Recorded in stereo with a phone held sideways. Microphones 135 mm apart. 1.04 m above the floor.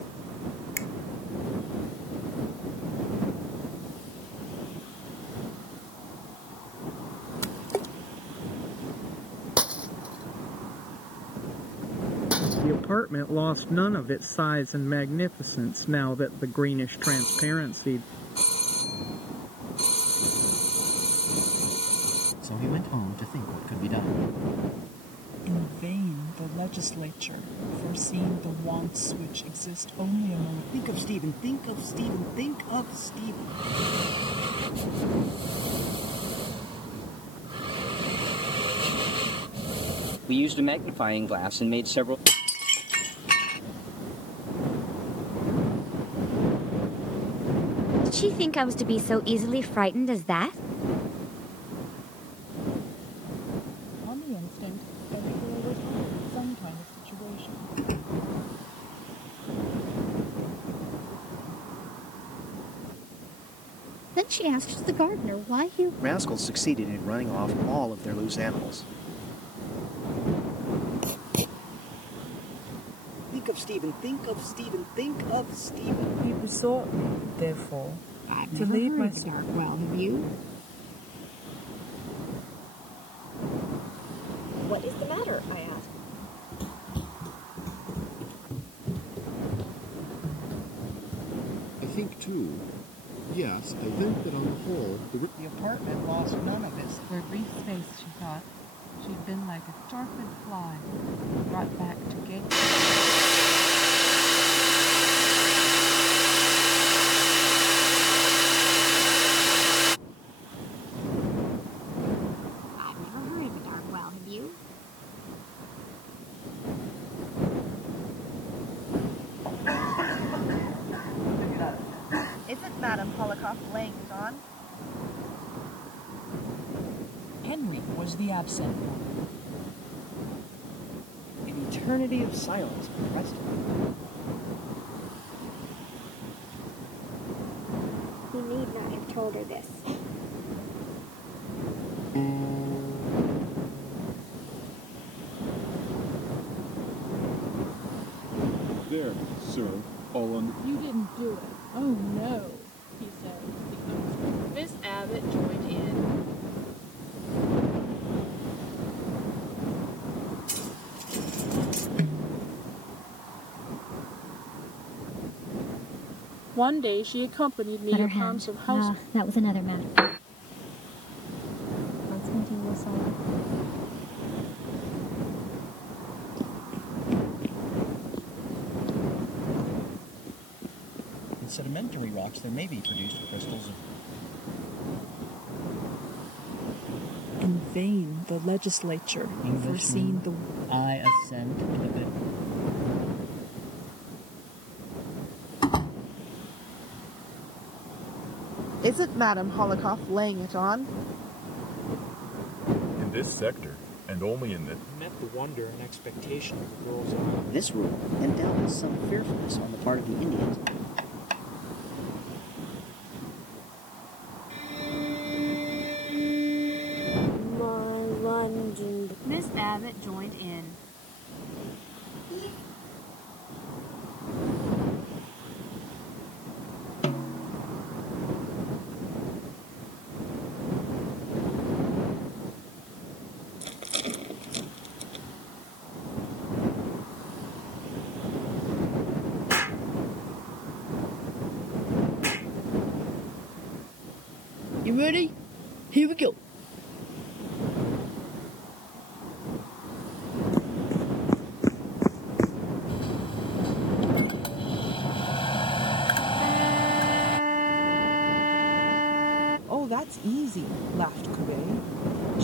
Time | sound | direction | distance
0.8 | a finger snap | 20° left (ahead or behind) | ?
7.4 | a splash | 20° left (ahead or behind) | ?
9.6 | breaking glass | 10° right (ahead or behind) | ?
12.6 | a woman speaking | 15° left (ahead or behind) | ?
17.0 | a doorbell | 50° left (ahead or behind) | ?
22.4 | a man speaking | 85° left | ?
25.5 | a woman speaking | 65° right (ahead or behind) | ?
30.7 | a man speaking | 70° left (ahead or behind) | ?
33.5 | breathing | 40° right (ahead or behind) | ?
40.3 | a man speaking | 40° right (ahead or behind) | ?
42.3 | dishes clattering | 75° left (ahead or behind) | ?
48.0 | a woman speaking | 5° left (ahead or behind) | ?
54.1 | a woman speaking | 50° left (ahead or behind) | ?
57.8 | a door slam | 80° left | ?
64.2 | a woman speaking | 85° right | ?
66.0 | a man speaking | centre (ahead or behind) | ?
71.0 | writing | 80° right | ?
73.3 | a man speaking | 75° right (ahead or behind) | ?
76.2 | a woman speaking | 15° right (ahead or behind) | ?
78.3 | a woman speaking | 70° right (ahead or behind) | ?
84.7 | a woman speaking | 45° left (ahead or behind) | ?
86.1 | running footsteps | 50° left (ahead or behind) | ?
91.8 | a man speaking | 85° left | ?
95.4 | a woman speaking | 80° right | ?
97.1 | a woman speaking | 10° left (ahead or behind) | ?
102.5 | a hair dryer | centre (ahead or behind) | ?
112.8 | a woman speaking | 40° right (ahead or behind) | ?
119.5 | a cough | 20° left (ahead or behind) | ?
122.5 | a woman speaking | 10° right (ahead or behind) | ?
127.4 | a woman speaking | 40° left (ahead or behind) | ?
131.5 | a man speaking | 60° left (ahead or behind) | ?
138.3 | a woman speaking | 55° right (ahead or behind) | ?
139.8 | a thud | 55° right (ahead or behind) | ?
142.2 | a guitar | 60° left (ahead or behind) | ?
148.8 | a man speaking | 55° right (ahead or behind) | ?
150.6 | a woman speaking | 40° right (ahead or behind) | ?
154.5 | a woman speaking | 5° right (ahead or behind) | ?
160.5 | cutlery clinking | 80° right | ?
162.0 | a snare drum | 90° right | ?
166.6 | a woman speaking | 35° right (ahead or behind) | ?
167.9 | a woman speaking | 50° left (ahead or behind) | ?
170.0 | a piano | 10° right (ahead or behind) | ?
172.1 | a woman speaking | 40° left (ahead or behind) | ?
176.4 | footsteps | 30° right (ahead or behind) | ?
181.4 | a man speaking | 75° left (ahead or behind) | ?
182.8 | a chime | 75° left (ahead or behind) | ?
187.4 | a woman speaking | 70° right (ahead or behind) | ?
189.4 | a man speaking | 85° right | ?
191.1 | a flute | 55° right (ahead or behind) | ?
195.6 | a door slam | 35° left (ahead or behind) | ?
198.8 | a woman speaking | 30° right (ahead or behind) | ?
203.0 | a man speaking | 15° right (ahead or behind) | ?
204.9 | a man speaking | 80° left | ?
207.5 | a man speaking | 65° left (ahead or behind) | ?
210.7 | knocking | 70° right (ahead or behind) | ?
214.5 | a violin | 55° right (ahead or behind) | ?
217.4 | singing | 45° left (ahead or behind) | ?
219.2 | a woman speaking | 15° right (ahead or behind) | ?
222.3 | a child speaking | 65° left (ahead or behind) | ?
227.0 | a snare drum | 55° left (ahead or behind) | ?
233.6 | a rattle | 55° right (ahead or behind) | ?
239.5 | an explosion | 20° right (ahead or behind) | ?
244.8 | a child speaking | 80° right | ?
250.5 | footsteps | 25° left (ahead or behind) | ?
252.9 | a microwave | 40° left (ahead or behind) | ?
256.4 | a trumpet | 90° right | ?
259.7 | a woman speaking | 50° right (ahead or behind) | ?